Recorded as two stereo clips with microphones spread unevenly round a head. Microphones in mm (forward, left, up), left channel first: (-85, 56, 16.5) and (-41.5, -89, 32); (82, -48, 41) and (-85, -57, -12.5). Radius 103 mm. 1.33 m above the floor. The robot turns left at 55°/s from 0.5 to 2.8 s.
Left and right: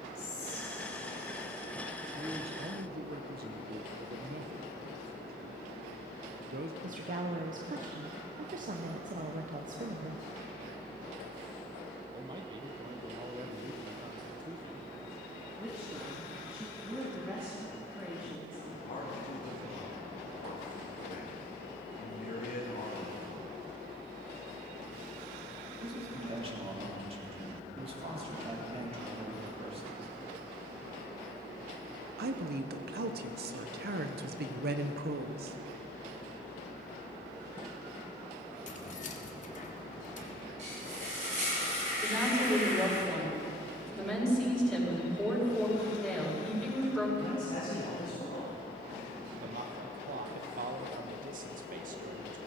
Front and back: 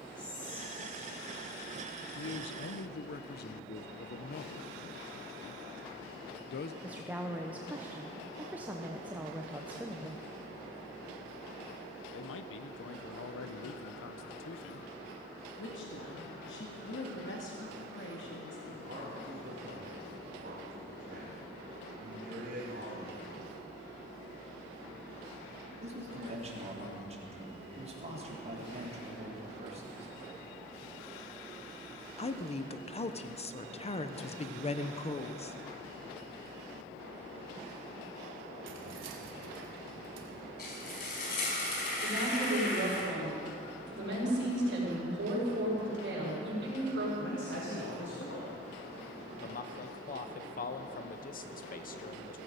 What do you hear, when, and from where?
0.1 s whispering: 75° left, 4 m; by 1.7 s 10° left, 4 m
2.1 s a man speaking: 5° left, 0.6 m; by 6.7 s 30° right, 0.6 m
6.8 s a woman speaking: 105° right, 0.9 m
12.1 s a man speaking: straight ahead, 0.8 m
15.6 s a woman speaking: 5° left, 1.9 m
18.8 s a man speaking: 135° left, 2.5 m
25.8 s a man speaking: 125° right, 3.5 m
32.2 s a woman speaking: 55° right, 1.0 m
38.7 s keys jangling: 145° left, 1.8 m
40.6 s frying: 15° right, 4.5 m
42.0 s a woman speaking: 160° right, 6.5 m
47.2 s a man speaking: 40° left, 2 m
49.4 s a man speaking: 40° right, 0.8 m